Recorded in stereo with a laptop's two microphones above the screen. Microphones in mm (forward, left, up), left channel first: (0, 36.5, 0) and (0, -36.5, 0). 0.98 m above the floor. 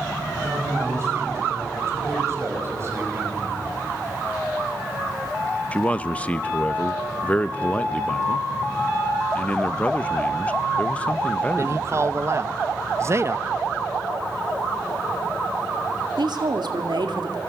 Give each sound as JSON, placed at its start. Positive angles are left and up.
{"t": 0.3, "sound": "a man speaking", "side_deg": -35, "distance_m": 5.0}
{"t": 5.7, "sound": "a man speaking", "side_deg": 15, "distance_m": 0.7}
{"t": 11.6, "sound": "a man speaking", "side_deg": -40, "distance_m": 0.8}
{"t": 16.2, "sound": "a woman speaking", "side_deg": -80, "distance_m": 2.0}